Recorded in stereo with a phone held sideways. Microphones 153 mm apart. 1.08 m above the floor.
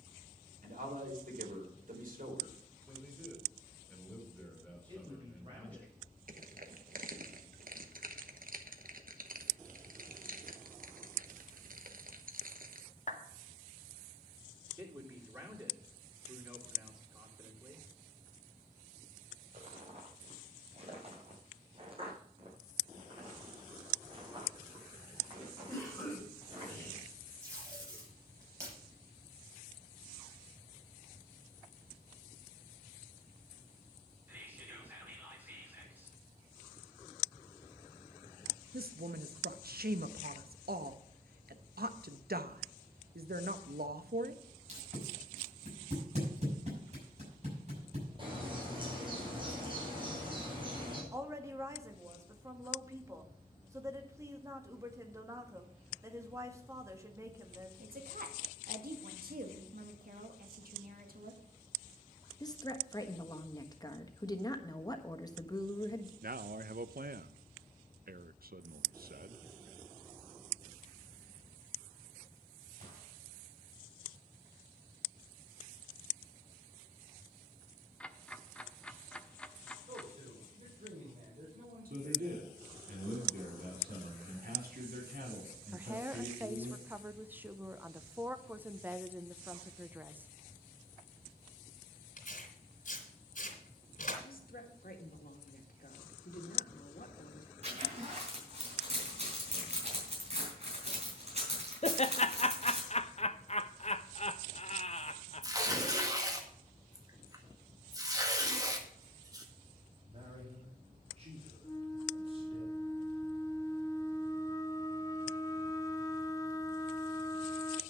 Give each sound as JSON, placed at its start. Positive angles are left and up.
{"t": 0.6, "sound": "a man speaking", "side_deg": -60, "distance_m": 4.0}
{"t": 2.8, "sound": "a man speaking", "side_deg": 10, "distance_m": 4.5}
{"t": 4.9, "sound": "a man speaking", "side_deg": -35, "distance_m": 5.0}
{"t": 6.3, "sound": "crushing", "side_deg": -65, "distance_m": 1.1}
{"t": 13.1, "sound": "a clap", "side_deg": 55, "distance_m": 2.0}
{"t": 14.8, "sound": "a man speaking", "side_deg": -25, "distance_m": 2.5}
{"t": 19.5, "sound": "footsteps", "side_deg": -45, "distance_m": 2.5}
{"t": 25.7, "sound": "a cough", "side_deg": 5, "distance_m": 3.5}
{"t": 27.4, "sound": "tape being pulled", "side_deg": -20, "distance_m": 6.0}
{"t": 34.3, "sound": "whispering", "side_deg": -10, "distance_m": 4.0}
{"t": 38.7, "sound": "a woman speaking", "side_deg": -85, "distance_m": 0.9}
{"t": 44.7, "sound": "tape being pulled", "side_deg": -45, "distance_m": 6.5}
{"t": 48.2, "sound": "a bird", "side_deg": -35, "distance_m": 5.0}
{"t": 51.1, "sound": "a woman speaking", "side_deg": -20, "distance_m": 1.7}
{"t": 57.8, "sound": "a woman speaking", "side_deg": -70, "distance_m": 1.9}
{"t": 62.4, "sound": "a woman speaking", "side_deg": 25, "distance_m": 1.2}
{"t": 66.2, "sound": "a man speaking", "side_deg": -75, "distance_m": 0.5}
{"t": 72.8, "sound": "a gunshot", "side_deg": -60, "distance_m": 6.0}
{"t": 78.0, "sound": "ticking", "side_deg": 10, "distance_m": 0.7}
{"t": 79.9, "sound": "a man speaking", "side_deg": -50, "distance_m": 5.5}
{"t": 81.8, "sound": "a man speaking", "side_deg": -80, "distance_m": 3.5}
{"t": 85.7, "sound": "a woman speaking", "side_deg": -10, "distance_m": 0.7}
{"t": 92.2, "sound": "tearing paper", "side_deg": 60, "distance_m": 3.0}
{"t": 94.2, "sound": "a woman speaking", "side_deg": 70, "distance_m": 2.0}
{"t": 97.6, "sound": "a zipper", "side_deg": -45, "distance_m": 4.0}
{"t": 101.8, "sound": "laughter", "side_deg": 45, "distance_m": 0.7}
{"t": 105.4, "sound": "tearing paper", "side_deg": -25, "distance_m": 1.7}
{"t": 110.1, "sound": "a man speaking", "side_deg": -40, "distance_m": 3.0}
{"t": 111.6, "sound": "a flute", "side_deg": 20, "distance_m": 0.7}